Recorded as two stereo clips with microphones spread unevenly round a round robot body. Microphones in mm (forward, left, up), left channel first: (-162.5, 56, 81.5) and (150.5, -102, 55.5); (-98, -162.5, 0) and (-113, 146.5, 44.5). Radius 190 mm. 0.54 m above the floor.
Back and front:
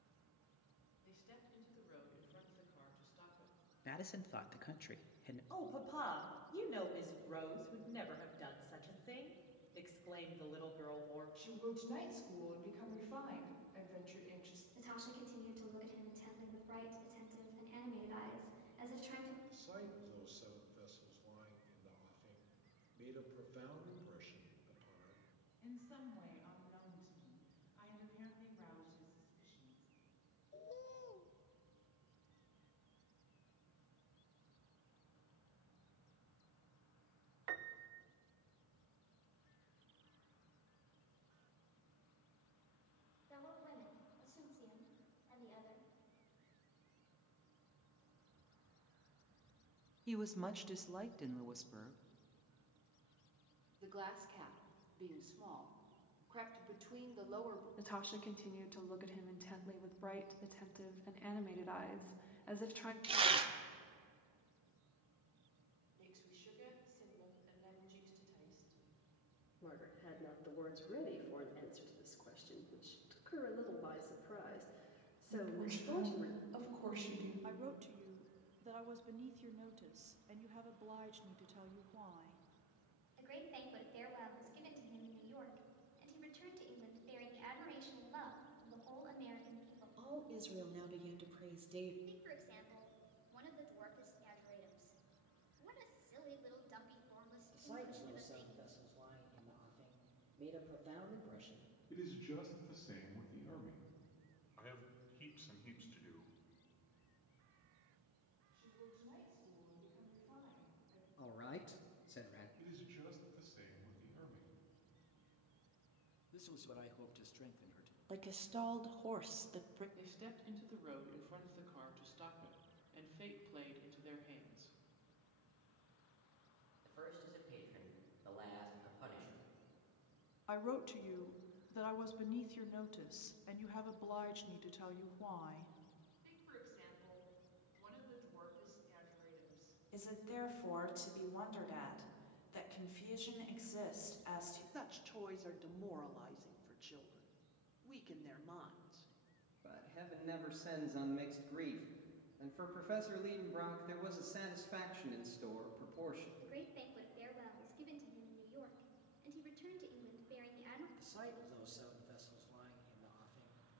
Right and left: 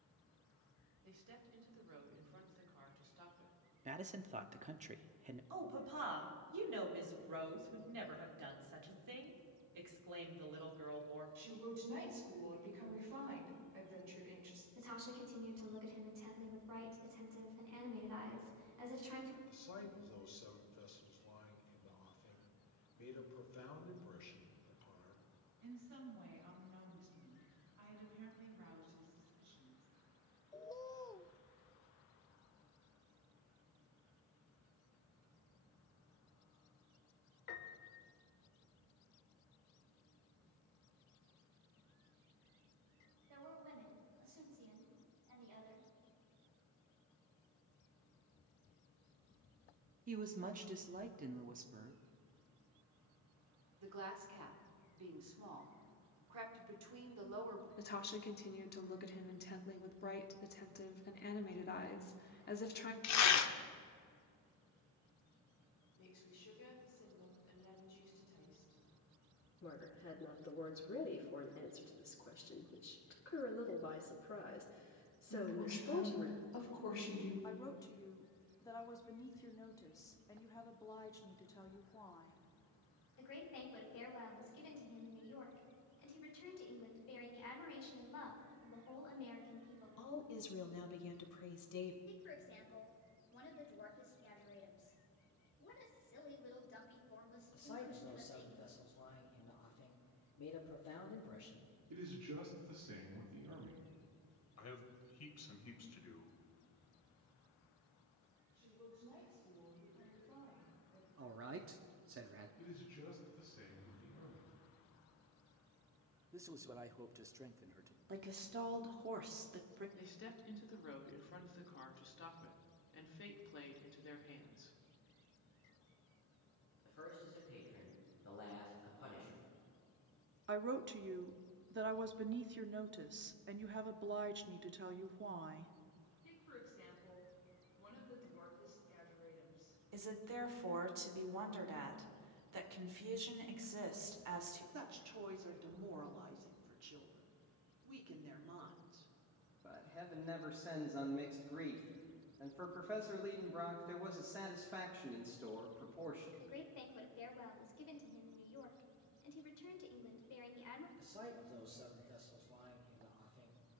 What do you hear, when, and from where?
1.0 s a woman speaking: 115° left, 2.5 m; by 3.6 s 70° left, 3 m
3.9 s a man speaking: 145° left, 0.7 m
5.5 s a woman speaking: 70° left, 1.9 m
11.3 s a woman speaking: 65° left, 5.5 m
14.8 s a woman speaking: 40° left, 4.5 m
19.5 s a man speaking: 80° right, 2.5 m
25.6 s a woman speaking: 70° left, 6.5 m
30.5 s a bird: 150° right, 0.5 m
37.5 s a piano: 25° right, 0.7 m
43.3 s a woman speaking: 70° left, 6 m
50.1 s a woman speaking: 50° left, 0.6 m
53.8 s a woman speaking: 45° left, 1.2 m
57.8 s a woman speaking: 120° right, 1.0 m
63.0 s tearing paper: 100° right, 0.9 m
65.9 s a woman speaking: 35° right, 5 m
69.6 s a woman speaking: 135° right, 3 m
75.3 s a woman speaking: 45° right, 3.5 m
77.4 s a woman speaking: 50° right, 0.8 m
83.2 s a woman speaking: 40° right, 4.5 m
90.0 s a woman speaking: 100° right, 2 m
92.1 s a woman speaking: 35° right, 1.9 m
97.5 s a man speaking: 95° right, 1.5 m
101.9 s a man speaking: 75° left, 1.5 m
104.6 s a man speaking: 120° right, 2 m
108.5 s a woman speaking: 5° left, 5 m
111.2 s a man speaking: 115° left, 0.7 m
112.6 s a man speaking: 20° right, 4 m
116.3 s a man speaking: straight behind, 0.9 m
118.1 s a woman speaking: 35° left, 0.8 m
120.0 s a woman speaking: 90° right, 1.7 m
126.8 s a man speaking: 30° right, 3 m
130.5 s a woman speaking: 145° left, 0.8 m
136.2 s a woman speaking: 30° right, 5 m
139.9 s a woman speaking: 115° left, 1.6 m
144.7 s a woman speaking: 60° left, 1.2 m
149.6 s a man speaking: straight ahead, 1.3 m
156.4 s a woman speaking: 85° right, 1.7 m
161.0 s a man speaking: 15° left, 1.5 m